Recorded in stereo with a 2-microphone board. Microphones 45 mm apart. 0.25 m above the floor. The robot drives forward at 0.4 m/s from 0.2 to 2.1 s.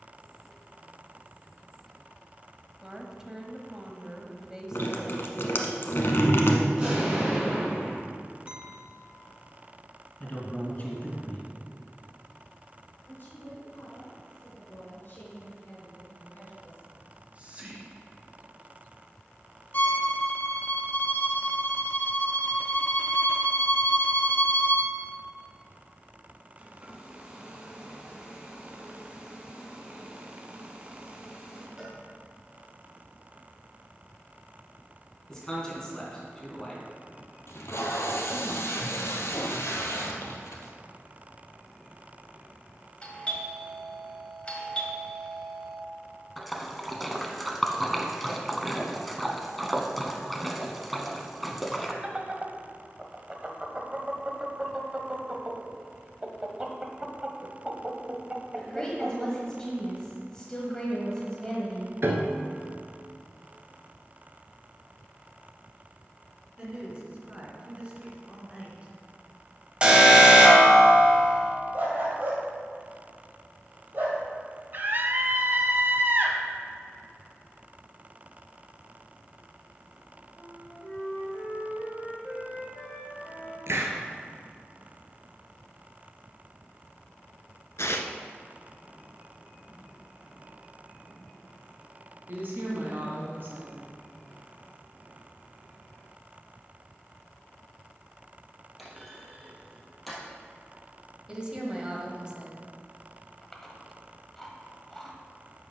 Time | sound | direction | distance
2.8 | a woman speaking | 15° right (ahead or behind) | 1.1 m
4.7 | dripping | 60° left (ahead or behind) | 1.1 m
6.7 | an explosion | 20° right (ahead or behind) | 3 m
8.5 | a clink | 20° right (ahead or behind) | 0.7 m
10.2 | a man speaking | 35° left (ahead or behind) | 2.5 m
13.1 | a woman speaking | 50° left (ahead or behind) | 2.5 m
17.0 | whispering | 30° right (ahead or behind) | 2.0 m
19.7 | a violin | 45° left (ahead or behind) | 0.7 m
26.6 | a hair dryer | 25° right (ahead or behind) | 1.8 m
31.8 | a cowbell | 5° right (ahead or behind) | 3 m
35.3 | a man speaking | 15° left (ahead or behind) | 3 m
37.5 | tape being pulled | 75° left (ahead or behind) | 1.2 m
43.0 | a doorbell | 25° left (ahead or behind) | 1.9 m
46.4 | a splash | centre (ahead or behind) | 0.9 m
52.0 | laughter | 25° right (ahead or behind) | 1.1 m
58.5 | a woman speaking | 15° left (ahead or behind) | 1.4 m
62.0 | a piano | 55° right (ahead or behind) | 1.1 m
66.6 | a woman speaking | 25° right (ahead or behind) | 3 m
69.8 | an alarm | 25° right (ahead or behind) | 1.5 m
71.7 | a dog barking | 45° right (ahead or behind) | 2.5 m
74.7 | a scream | 50° right (ahead or behind) | 1.5 m
80.4 | a flute | 35° left (ahead or behind) | 3.5 m
83.7 | a hiss | 65° right (ahead or behind) | 1.3 m
87.8 | tearing paper | 85° left | 0.7 m
92.3 | a woman speaking | 55° right (ahead or behind) | 2.5 m
98.8 | a clunk | centre (ahead or behind) | 3 m
101.3 | a woman speaking | 20° right (ahead or behind) | 1.5 m
103.4 | chewing | 5° left (ahead or behind) | 1.2 m